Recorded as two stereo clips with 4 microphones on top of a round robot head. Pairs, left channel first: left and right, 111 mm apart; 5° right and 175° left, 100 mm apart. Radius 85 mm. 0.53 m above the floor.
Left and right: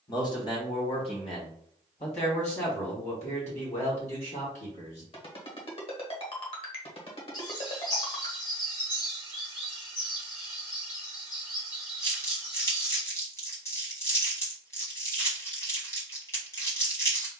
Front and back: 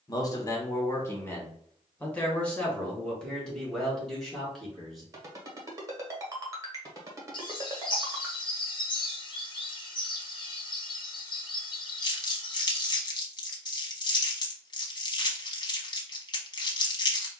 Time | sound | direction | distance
0.1 | a man speaking | 40° left | 1.4 m
5.1 | a ringtone | 120° left | 1.5 m
7.3 | a bird | 30° left | 1.1 m
12.0 | crumpling | 25° left | 1.4 m